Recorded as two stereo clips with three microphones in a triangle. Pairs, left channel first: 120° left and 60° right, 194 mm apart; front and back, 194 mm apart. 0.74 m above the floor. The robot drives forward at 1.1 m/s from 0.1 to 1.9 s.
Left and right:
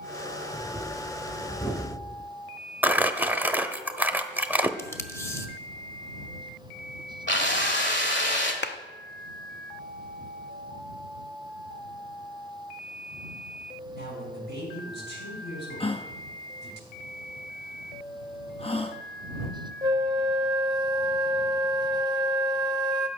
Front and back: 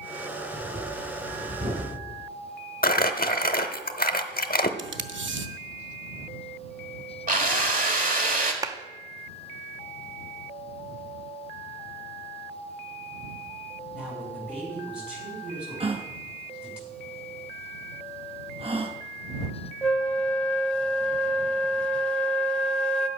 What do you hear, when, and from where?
0.3 s breathing: 175° right, 5.5 m; by 2.2 s straight behind, 7.5 m
2.8 s crumpling: 20° left, 0.7 m
4.8 s tape being pulled: 165° right, 0.6 m
7.3 s a drill: 135° left, 1.4 m
8.6 s a clap: 110° left, 0.5 m
13.9 s a man speaking: 95° left, 5.5 m
15.8 s a gasp: 150° left, 0.8 m
19.8 s a flute: 75° right, 0.7 m